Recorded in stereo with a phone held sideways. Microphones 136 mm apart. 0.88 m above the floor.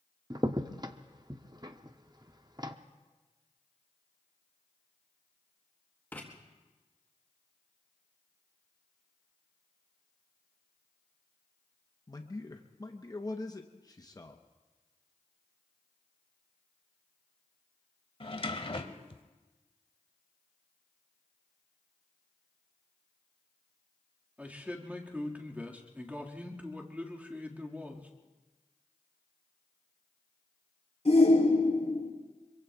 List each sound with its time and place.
0.3 s a crack: 30° right (ahead or behind), 0.6 m
6.1 s writing: 10° left (ahead or behind), 3 m
12.1 s a man speaking: 25° left (ahead or behind), 0.8 m
18.2 s a drawer: 45° left (ahead or behind), 1.0 m
24.4 s a man speaking: 10° right (ahead or behind), 1.8 m
31.1 s a shout: 55° left (ahead or behind), 3 m